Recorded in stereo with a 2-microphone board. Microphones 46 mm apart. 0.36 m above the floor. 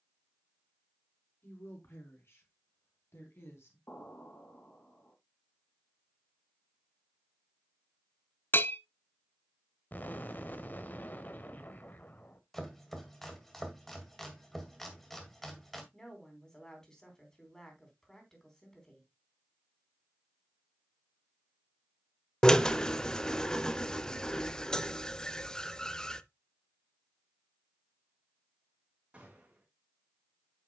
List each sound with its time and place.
1.4 s a woman speaking: 60° left (ahead or behind), 5 m; by 3.8 s 65° left (ahead or behind), 3 m
3.9 s an explosion: 55° left (ahead or behind), 3.5 m
8.5 s a bell: 50° left (ahead or behind), 0.6 m
9.9 s an explosion: 45° left (ahead or behind), 1.0 m
12.5 s chopping: 5° left (ahead or behind), 2.0 m
15.9 s a woman speaking: 15° left (ahead or behind), 3.5 m
22.4 s a drill: 15° left (ahead or behind), 0.5 m
29.1 s a gunshot: 30° right (ahead or behind), 4 m